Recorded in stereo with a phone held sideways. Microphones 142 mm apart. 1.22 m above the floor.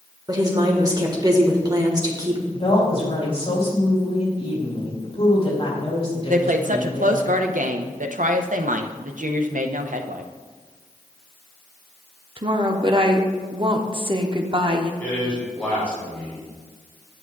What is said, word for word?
But his mind was kept busy with plans to keep... The belt was running so smoothly and evenly, the poodle did not notice the difference. They played such a close-guarded game that try as they might, the juniors made no headway. Tomorrow, but I won't say goodbye. It is blasphemy.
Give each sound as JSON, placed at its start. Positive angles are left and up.
{"t": 0.3, "sound": "a woman speaking", "side_deg": -25, "distance_m": 1.2}
{"t": 2.5, "sound": "a woman speaking", "side_deg": 40, "distance_m": 3.0}
{"t": 6.3, "sound": "a woman speaking", "side_deg": -65, "distance_m": 0.7}
{"t": 12.4, "sound": "a woman speaking", "side_deg": -35, "distance_m": 0.7}
{"t": 15.0, "sound": "a man speaking", "side_deg": 10, "distance_m": 3.0}